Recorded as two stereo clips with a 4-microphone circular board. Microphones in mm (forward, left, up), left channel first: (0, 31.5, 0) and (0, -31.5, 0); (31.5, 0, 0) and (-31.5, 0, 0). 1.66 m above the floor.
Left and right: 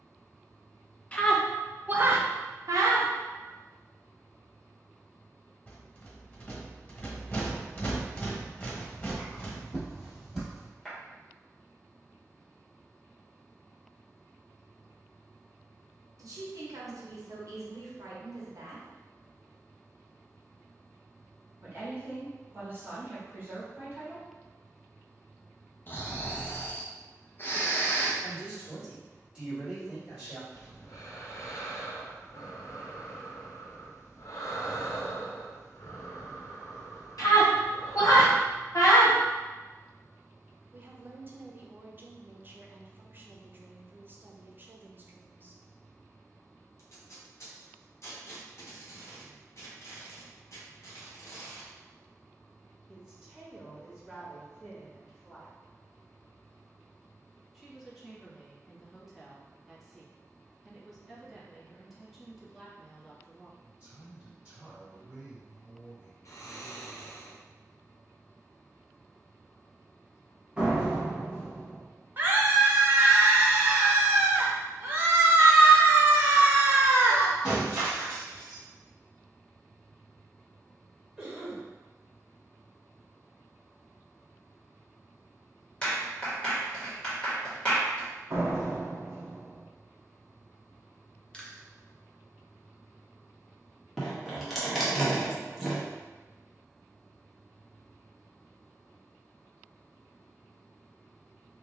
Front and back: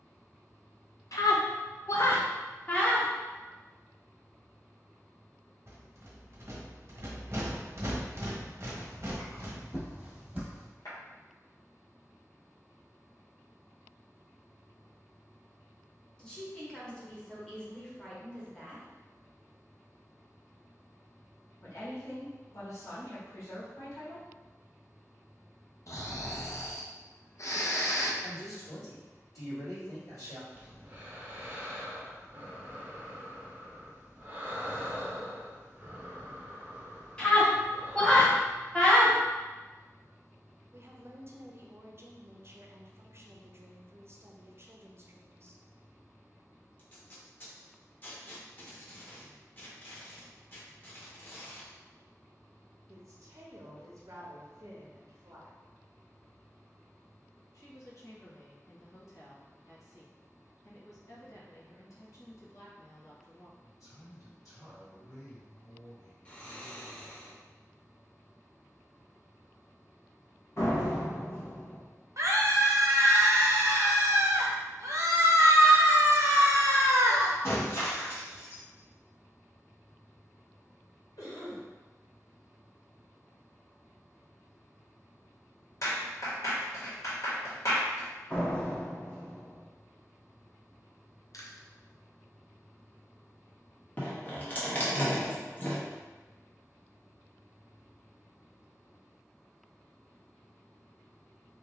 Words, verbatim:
ค่ะว้าค่ะDid she think I was to be so easily frightened as that? Would anything but a son have preserved my title? I'm just twenty. Do you really think I shall?ค่ะว้าค่ะWe have learned to know the origin, nature, and function of the drain from the study of children's drains. Its tail is rather thin and flat. She was a chambermaid in the hotel at sea, and it was evidently her intention to blackmail Doctor Wong. Time to tire away in the morning.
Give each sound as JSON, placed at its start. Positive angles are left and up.
{"t": 1.1, "sound": "a scream", "azimuth_deg": 20, "distance_m": 0.6}
{"t": 5.7, "sound": "a rattle", "azimuth_deg": 150, "distance_m": 1.2}
{"t": 8.8, "sound": "footsteps", "azimuth_deg": 80, "distance_m": 1.7}
{"t": 10.8, "sound": "a clap", "azimuth_deg": 0, "distance_m": 1.5}
{"t": 16.2, "sound": "a woman speaking", "azimuth_deg": -75, "distance_m": 1.3}
{"t": 21.6, "sound": "a woman speaking", "azimuth_deg": -35, "distance_m": 1.6}
{"t": 25.9, "sound": "snoring", "azimuth_deg": 35, "distance_m": 0.7}
{"t": 28.2, "sound": "a man speaking", "azimuth_deg": -20, "distance_m": 1.8}
{"t": 30.5, "sound": "breathing", "azimuth_deg": 120, "distance_m": 0.8}
{"t": 37.2, "sound": "a scream", "azimuth_deg": 70, "distance_m": 1.2}
{"t": 40.7, "sound": "a woman speaking", "azimuth_deg": -140, "distance_m": 0.6}
{"t": 46.8, "sound": "tape being pulled", "azimuth_deg": 55, "distance_m": 1.3}
{"t": 52.9, "sound": "a woman speaking", "azimuth_deg": 180, "distance_m": 0.7}
{"t": 57.5, "sound": "a woman speaking", "azimuth_deg": -5, "distance_m": 1.1}
{"t": 63.6, "sound": "a man speaking", "azimuth_deg": -25, "distance_m": 2.0}
{"t": 66.2, "sound": "snoring", "azimuth_deg": 65, "distance_m": 0.7}
{"t": 70.6, "sound": "a door slam", "azimuth_deg": -25, "distance_m": 1.2}
{"t": 72.2, "sound": "a scream", "azimuth_deg": -145, "distance_m": 0.6}
{"t": 77.4, "sound": "breaking glass", "azimuth_deg": -20, "distance_m": 1.8}
{"t": 81.2, "sound": "a cough", "azimuth_deg": -10, "distance_m": 1.7}
{"t": 85.8, "sound": "a clap", "azimuth_deg": 15, "distance_m": 1.6}
{"t": 88.3, "sound": "a door slam", "azimuth_deg": -70, "distance_m": 0.8}
{"t": 91.3, "sound": "chewing", "azimuth_deg": 15, "distance_m": 0.5}
{"t": 94.0, "sound": "dripping", "azimuth_deg": -5, "distance_m": 1.1}